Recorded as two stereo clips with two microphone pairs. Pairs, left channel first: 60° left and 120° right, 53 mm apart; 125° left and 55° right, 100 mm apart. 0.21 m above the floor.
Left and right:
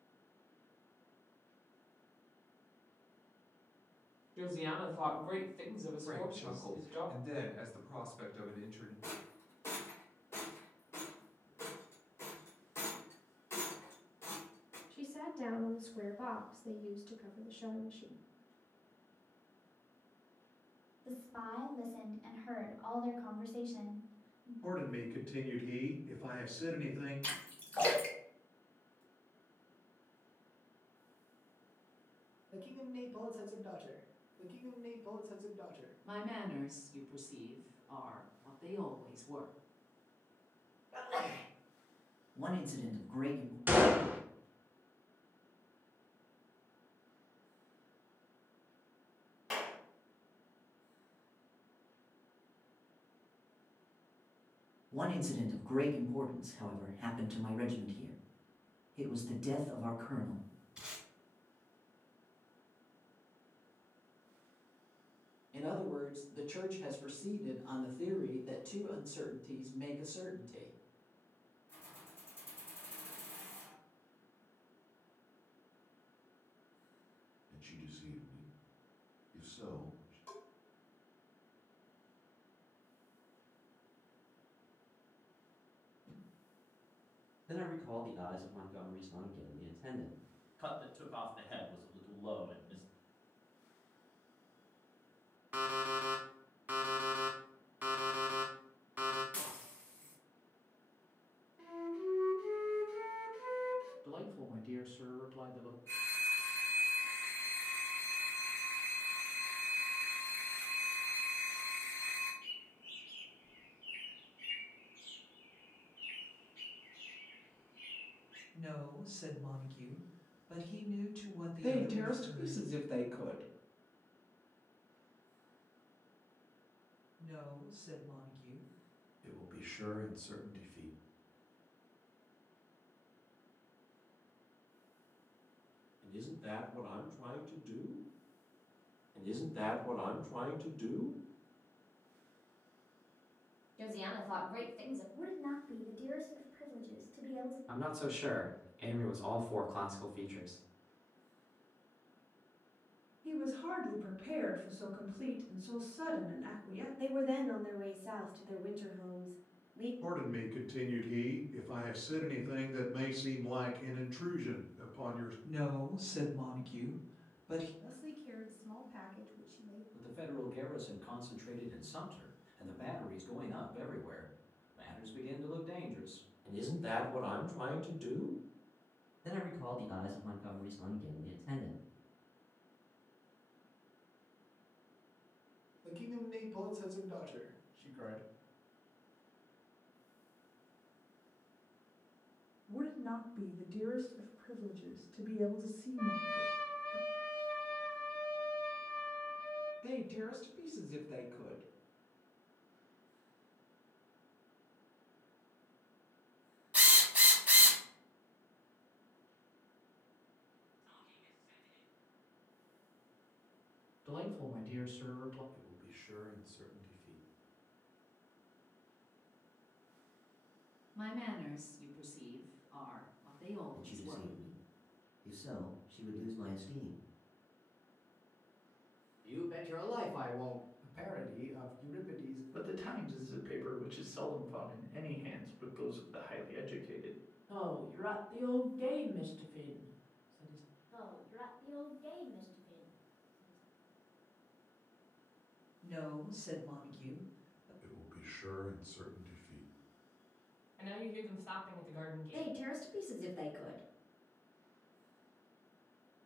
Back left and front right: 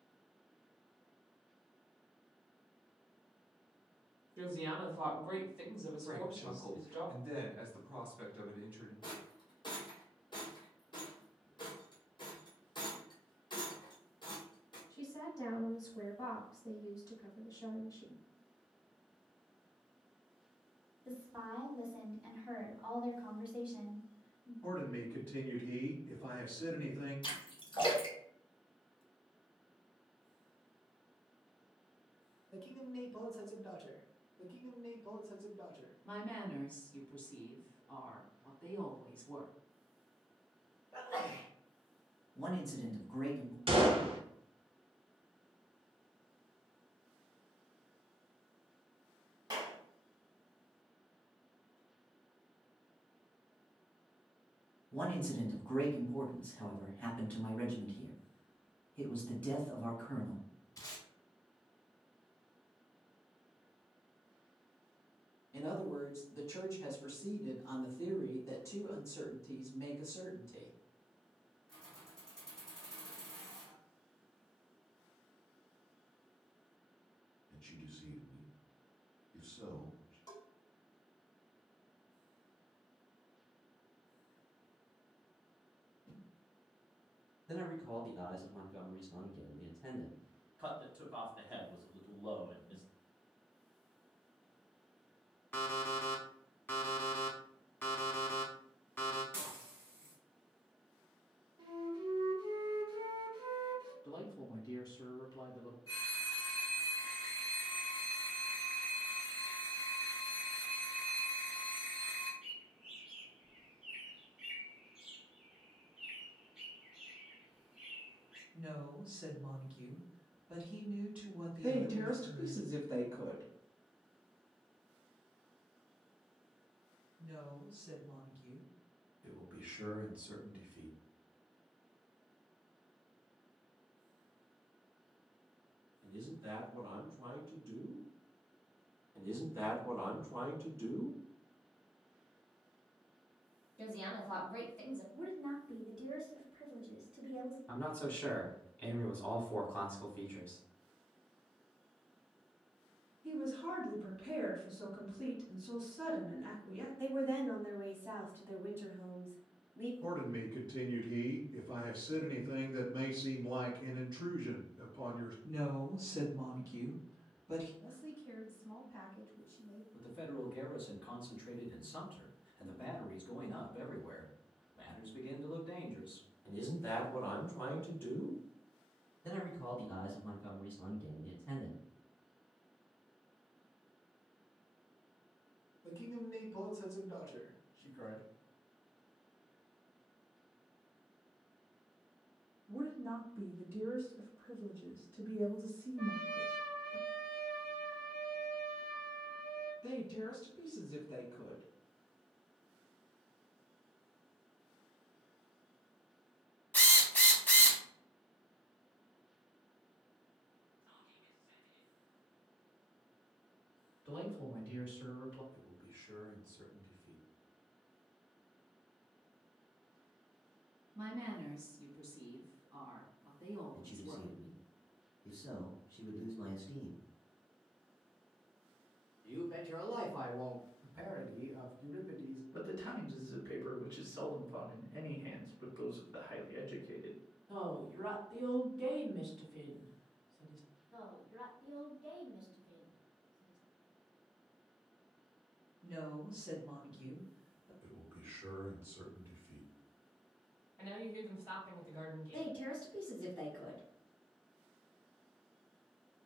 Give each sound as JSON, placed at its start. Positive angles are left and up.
{"t": 4.4, "sound": "a woman speaking", "azimuth_deg": -5, "distance_m": 1.9}
{"t": 6.0, "sound": "a woman speaking", "azimuth_deg": 0, "distance_m": 1.0}
{"t": 9.0, "sound": "a rattle", "azimuth_deg": 90, "distance_m": 1.2}
{"t": 14.9, "sound": "a woman speaking", "azimuth_deg": 115, "distance_m": 1.2}
{"t": 21.1, "sound": "a woman speaking", "azimuth_deg": 5, "distance_m": 1.0}
{"t": 24.6, "sound": "a man speaking", "azimuth_deg": 90, "distance_m": 1.1}
{"t": 27.2, "sound": "a splash", "azimuth_deg": 115, "distance_m": 1.6}
{"t": 32.5, "sound": "a man speaking", "azimuth_deg": -150, "distance_m": 1.0}
{"t": 34.4, "sound": "a man speaking", "azimuth_deg": 65, "distance_m": 1.3}
{"t": 36.0, "sound": "a woman speaking", "azimuth_deg": 175, "distance_m": 1.0}
{"t": 40.9, "sound": "a sneeze", "azimuth_deg": 150, "distance_m": 1.4}
{"t": 42.4, "sound": "a man speaking", "azimuth_deg": 40, "distance_m": 1.3}
{"t": 43.7, "sound": "a gunshot", "azimuth_deg": -65, "distance_m": 0.5}
{"t": 49.5, "sound": "a clap", "azimuth_deg": -30, "distance_m": 1.1}
{"t": 54.9, "sound": "a man speaking", "azimuth_deg": 175, "distance_m": 1.1}
{"t": 60.8, "sound": "tape being pulled", "azimuth_deg": 170, "distance_m": 0.8}
{"t": 65.5, "sound": "a woman speaking", "azimuth_deg": 100, "distance_m": 1.3}
{"t": 71.7, "sound": "keys jangling", "azimuth_deg": 45, "distance_m": 1.5}
{"t": 77.5, "sound": "a man speaking", "azimuth_deg": 60, "distance_m": 1.0}
{"t": 80.3, "sound": "a bell", "azimuth_deg": 95, "distance_m": 0.9}
{"t": 86.1, "sound": "a whoosh", "azimuth_deg": 65, "distance_m": 1.4}
{"t": 87.5, "sound": "a man speaking", "azimuth_deg": -145, "distance_m": 1.3}
{"t": 90.6, "sound": "a man speaking", "azimuth_deg": 15, "distance_m": 1.1}
{"t": 95.5, "sound": "an alarm clock", "azimuth_deg": -170, "distance_m": 0.6}
{"t": 99.3, "sound": "dishes clattering", "azimuth_deg": 5, "distance_m": 1.1}
{"t": 101.6, "sound": "a flute", "azimuth_deg": -45, "distance_m": 0.6}
{"t": 104.0, "sound": "a man speaking", "azimuth_deg": 130, "distance_m": 1.3}
{"t": 105.9, "sound": "a phone ringing", "azimuth_deg": 85, "distance_m": 1.4}
{"t": 112.4, "sound": "a bird", "azimuth_deg": 30, "distance_m": 1.5}
{"t": 118.5, "sound": "a woman speaking", "azimuth_deg": 10, "distance_m": 1.1}
{"t": 121.6, "sound": "a woman speaking", "azimuth_deg": -30, "distance_m": 1.4}
{"t": 127.2, "sound": "a woman speaking", "azimuth_deg": -100, "distance_m": 1.4}
{"t": 129.2, "sound": "a man speaking", "azimuth_deg": 10, "distance_m": 1.2}
{"t": 136.0, "sound": "a man speaking", "azimuth_deg": -25, "distance_m": 1.3}
{"t": 139.2, "sound": "a man speaking", "azimuth_deg": -5, "distance_m": 1.3}
{"t": 143.8, "sound": "a woman speaking", "azimuth_deg": 75, "distance_m": 1.1}
{"t": 145.1, "sound": "a woman speaking", "azimuth_deg": 30, "distance_m": 1.7}
{"t": 147.7, "sound": "a man speaking", "azimuth_deg": 170, "distance_m": 1.0}
{"t": 153.2, "sound": "a woman speaking", "azimuth_deg": -140, "distance_m": 1.6}
{"t": 157.0, "sound": "a woman speaking", "azimuth_deg": -90, "distance_m": 1.1}
{"t": 160.0, "sound": "a man speaking", "azimuth_deg": -25, "distance_m": 1.7}
{"t": 165.4, "sound": "a woman speaking", "azimuth_deg": -25, "distance_m": 1.4}
{"t": 167.8, "sound": "a woman speaking", "azimuth_deg": 95, "distance_m": 1.0}
{"t": 169.9, "sound": "a man speaking", "azimuth_deg": 15, "distance_m": 1.7}
{"t": 176.4, "sound": "a man speaking", "azimuth_deg": 130, "distance_m": 1.0}
{"t": 179.2, "sound": "a man speaking", "azimuth_deg": 65, "distance_m": 1.8}
{"t": 185.8, "sound": "a man speaking", "azimuth_deg": 145, "distance_m": 1.2}
{"t": 192.7, "sound": "a woman speaking", "azimuth_deg": -10, "distance_m": 1.4}
{"t": 196.0, "sound": "a trumpet", "azimuth_deg": 25, "distance_m": 0.9}
{"t": 199.8, "sound": "a woman speaking", "azimuth_deg": 105, "distance_m": 1.7}
{"t": 206.7, "sound": "a drill", "azimuth_deg": -170, "distance_m": 0.6}
{"t": 210.8, "sound": "whispering", "azimuth_deg": -25, "distance_m": 1.0}
{"t": 214.1, "sound": "a man speaking", "azimuth_deg": 15, "distance_m": 1.9}
{"t": 215.5, "sound": "a man speaking", "azimuth_deg": -20, "distance_m": 2.0}
{"t": 220.9, "sound": "a woman speaking", "azimuth_deg": -15, "distance_m": 1.3}
{"t": 223.7, "sound": "a man speaking", "azimuth_deg": 135, "distance_m": 1.8}
{"t": 229.2, "sound": "a man speaking", "azimuth_deg": 70, "distance_m": 1.2}
{"t": 230.8, "sound": "a man speaking", "azimuth_deg": -40, "distance_m": 1.0}
{"t": 232.5, "sound": "a man speaking", "azimuth_deg": -20, "distance_m": 1.7}
{"t": 237.5, "sound": "a woman speaking", "azimuth_deg": 40, "distance_m": 1.3}
{"t": 240.9, "sound": "a woman speaking", "azimuth_deg": 25, "distance_m": 1.3}
{"t": 245.8, "sound": "a woman speaking", "azimuth_deg": 15, "distance_m": 1.0}
{"t": 247.8, "sound": "a man speaking", "azimuth_deg": 10, "distance_m": 1.7}
{"t": 250.8, "sound": "a woman speaking", "azimuth_deg": 65, "distance_m": 1.9}
{"t": 252.3, "sound": "a woman speaking", "azimuth_deg": 65, "distance_m": 1.1}